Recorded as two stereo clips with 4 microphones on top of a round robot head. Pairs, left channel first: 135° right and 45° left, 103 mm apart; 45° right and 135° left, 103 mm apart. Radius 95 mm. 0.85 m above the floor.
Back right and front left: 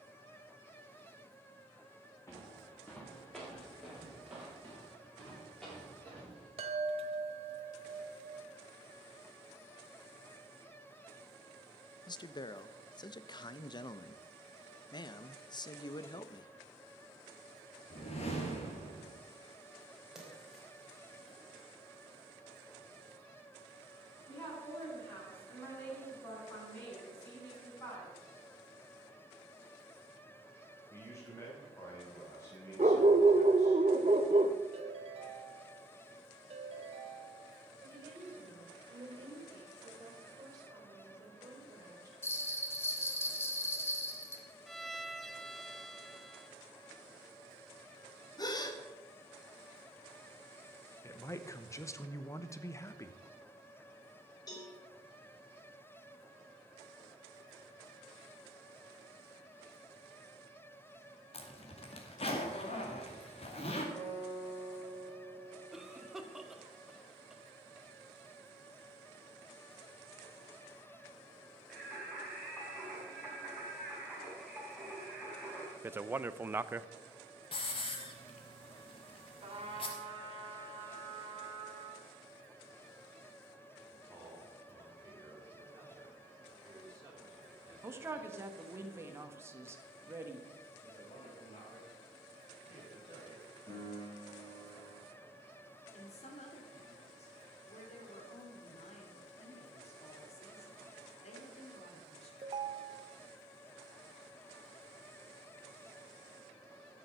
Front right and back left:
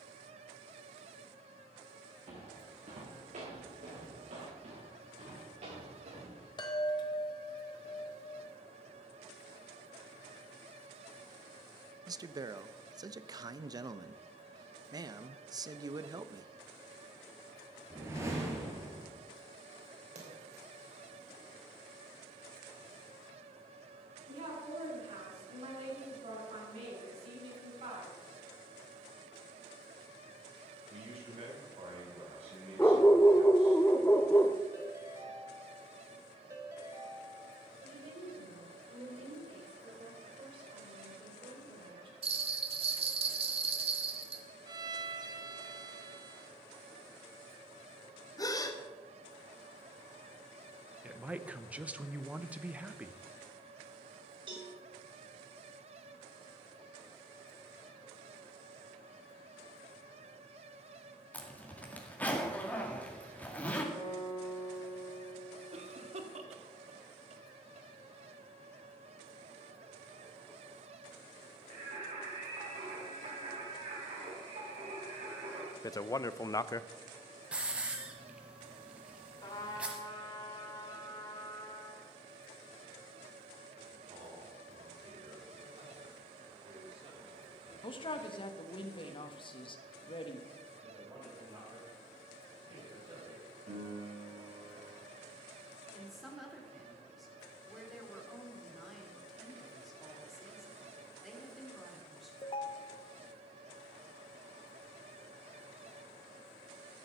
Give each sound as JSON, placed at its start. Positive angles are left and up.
{"t": 2.3, "sound": "footsteps", "azimuth_deg": 160, "distance_m": 4.0}
{"t": 4.6, "sound": "footsteps", "azimuth_deg": 145, "distance_m": 6.5}
{"t": 6.6, "sound": "a chime", "azimuth_deg": 5, "distance_m": 1.0}
{"t": 12.1, "sound": "a man speaking", "azimuth_deg": -175, "distance_m": 0.7}
{"t": 17.9, "sound": "a whoosh", "azimuth_deg": -160, "distance_m": 2.5}
{"t": 20.1, "sound": "a splash", "azimuth_deg": 130, "distance_m": 4.0}
{"t": 24.3, "sound": "a woman speaking", "azimuth_deg": 145, "distance_m": 8.0}
{"t": 30.9, "sound": "a man speaking", "azimuth_deg": 160, "distance_m": 5.5}
{"t": 32.8, "sound": "a dog barking", "azimuth_deg": 25, "distance_m": 0.6}
{"t": 34.7, "sound": "a ringtone", "azimuth_deg": 75, "distance_m": 2.5}
{"t": 37.8, "sound": "a woman speaking", "azimuth_deg": 105, "distance_m": 4.5}
{"t": 42.2, "sound": "a bell", "azimuth_deg": 160, "distance_m": 0.7}
{"t": 44.7, "sound": "a violin", "azimuth_deg": 135, "distance_m": 0.8}
{"t": 48.4, "sound": "a gasp", "azimuth_deg": -90, "distance_m": 1.5}
{"t": 51.0, "sound": "a man speaking", "azimuth_deg": -160, "distance_m": 1.0}
{"t": 54.5, "sound": "a cowbell", "azimuth_deg": 170, "distance_m": 4.5}
{"t": 61.3, "sound": "a zipper", "azimuth_deg": -120, "distance_m": 2.5}
{"t": 64.0, "sound": "a guitar", "azimuth_deg": 150, "distance_m": 4.5}
{"t": 65.7, "sound": "a cough", "azimuth_deg": 130, "distance_m": 2.0}
{"t": 71.7, "sound": "singing", "azimuth_deg": 140, "distance_m": 4.0}
{"t": 75.8, "sound": "a man speaking", "azimuth_deg": -15, "distance_m": 0.6}
{"t": 77.5, "sound": "a hiss", "azimuth_deg": -150, "distance_m": 0.8}
{"t": 79.4, "sound": "a trumpet", "azimuth_deg": 5, "distance_m": 2.5}
{"t": 83.9, "sound": "a man speaking", "azimuth_deg": 110, "distance_m": 4.5}
{"t": 87.8, "sound": "a man speaking", "azimuth_deg": -20, "distance_m": 1.5}
{"t": 90.8, "sound": "a man speaking", "azimuth_deg": -175, "distance_m": 4.5}
{"t": 93.7, "sound": "a piano", "azimuth_deg": 155, "distance_m": 6.0}
{"t": 95.9, "sound": "a woman speaking", "azimuth_deg": -135, "distance_m": 3.5}
{"t": 102.4, "sound": "a ringtone", "azimuth_deg": -5, "distance_m": 0.6}